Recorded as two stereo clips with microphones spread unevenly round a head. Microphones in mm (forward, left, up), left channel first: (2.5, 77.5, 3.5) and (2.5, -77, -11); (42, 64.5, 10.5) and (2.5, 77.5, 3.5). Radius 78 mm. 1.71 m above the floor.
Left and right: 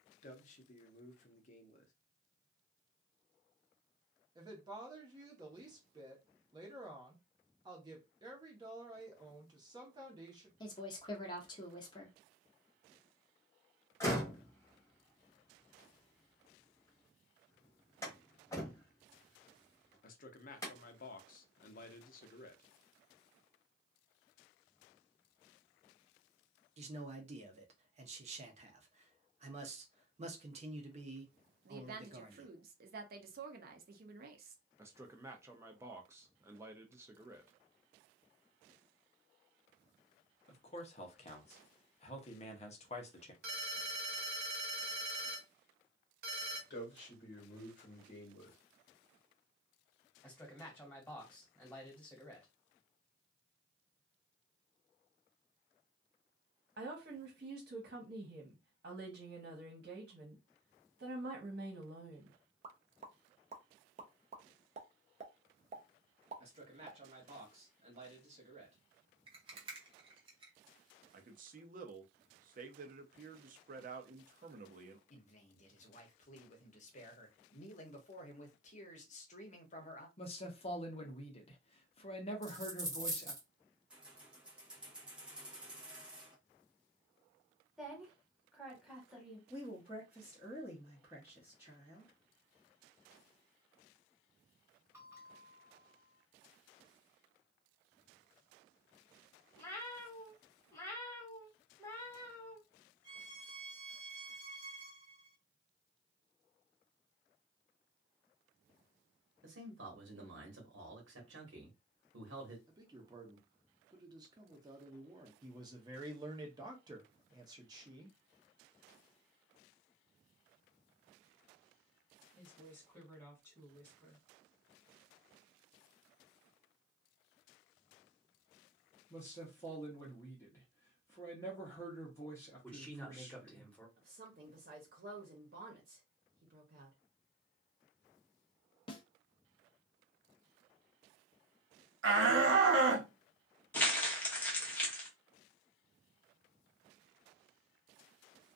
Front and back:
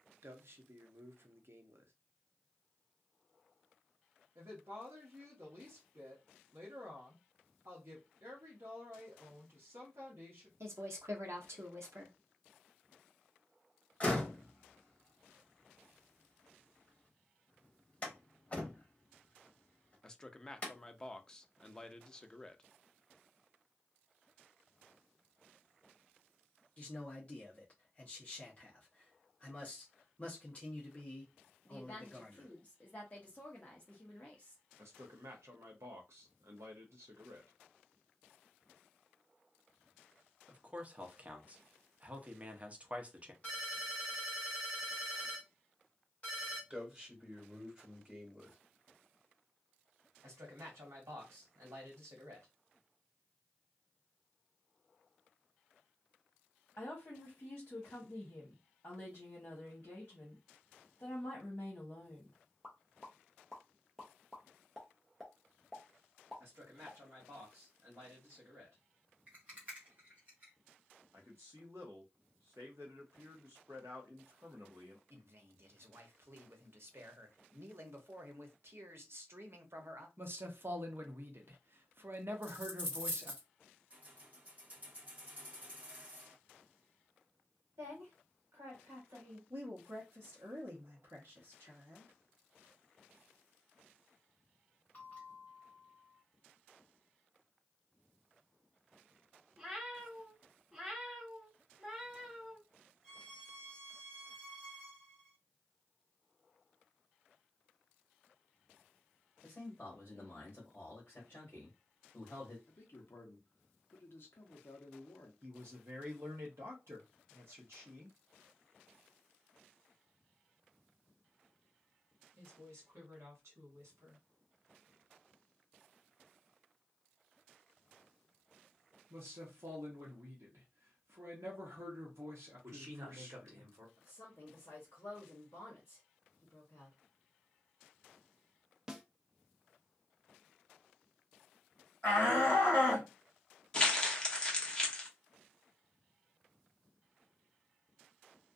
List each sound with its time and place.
0.2 s a man speaking: 135° left, 0.7 m
4.3 s a woman speaking: 155° right, 0.9 m
10.6 s a woman speaking: 155° left, 0.7 m
14.0 s a door slam: 25° left, 1.0 m
20.0 s a man speaking: 55° left, 0.6 m
26.8 s a man speaking: 55° right, 0.7 m
31.6 s a woman speaking: 75° right, 0.6 m
34.8 s a man speaking: 165° right, 0.6 m
40.5 s a man speaking: 105° left, 0.7 m
43.4 s a ringtone: 80° right, 0.9 m
46.7 s a man speaking: 80° left, 1.1 m
50.2 s a man speaking: 170° left, 1.3 m
56.8 s a woman speaking: 70° right, 1.0 m
62.6 s a pop: 85° right, 0.5 m
66.4 s a man speaking: 140° right, 1.2 m
69.3 s a rattle: 135° right, 0.8 m
71.1 s a man speaking: 130° right, 0.6 m
75.1 s a man speaking: 135° left, 0.9 m
80.2 s a man speaking: 135° left, 0.7 m
82.4 s a dropped coin: 140° right, 1.2 m
83.9 s keys jangling: 175° right, 0.9 m
87.8 s a woman speaking: straight behind, 1.3 m
89.5 s a woman speaking: 170° right, 0.9 m
94.9 s a bell: 15° right, 1.4 m
99.6 s a cat meowing: 85° left, 0.9 m
103.0 s a violin: 90° right, 1.4 m
109.4 s a man speaking: 95° right, 1.0 m
112.7 s a man speaking: 25° right, 0.8 m
115.4 s a man speaking: 155° right, 0.8 m
122.4 s a woman speaking: 165° left, 1.5 m
129.1 s a man speaking: 160° left, 0.8 m
132.6 s a man speaking: 170° left, 1.1 m
134.0 s a woman speaking: 60° right, 0.9 m
138.9 s a snare drum: 80° left, 0.5 m
142.0 s a shout: 90° right, 1.0 m
143.7 s crumpling: 20° left, 0.7 m